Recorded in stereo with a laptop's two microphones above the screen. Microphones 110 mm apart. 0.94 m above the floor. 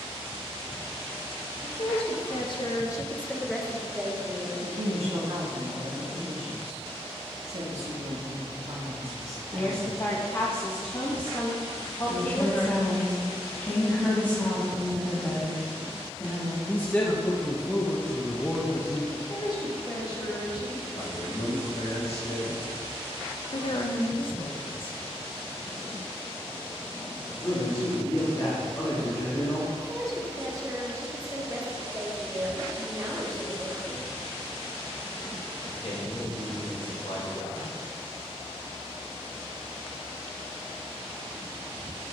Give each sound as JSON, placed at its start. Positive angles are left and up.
{"t": 1.6, "sound": "a woman speaking", "side_deg": 60, "distance_m": 1.3}
{"t": 4.6, "sound": "a woman speaking", "side_deg": -75, "distance_m": 1.2}
{"t": 9.5, "sound": "a woman speaking", "side_deg": 30, "distance_m": 0.9}
{"t": 12.1, "sound": "a woman speaking", "side_deg": 15, "distance_m": 1.9}
{"t": 16.7, "sound": "a man speaking", "side_deg": 15, "distance_m": 0.5}
{"t": 19.1, "sound": "a woman speaking", "side_deg": 40, "distance_m": 1.3}
{"t": 20.9, "sound": "a man speaking", "side_deg": 65, "distance_m": 2.0}
{"t": 23.5, "sound": "a woman speaking", "side_deg": 50, "distance_m": 0.6}
{"t": 27.3, "sound": "a man speaking", "side_deg": 35, "distance_m": 1.9}
{"t": 29.7, "sound": "a woman speaking", "side_deg": -30, "distance_m": 1.0}
{"t": 35.7, "sound": "a man speaking", "side_deg": 55, "distance_m": 1.6}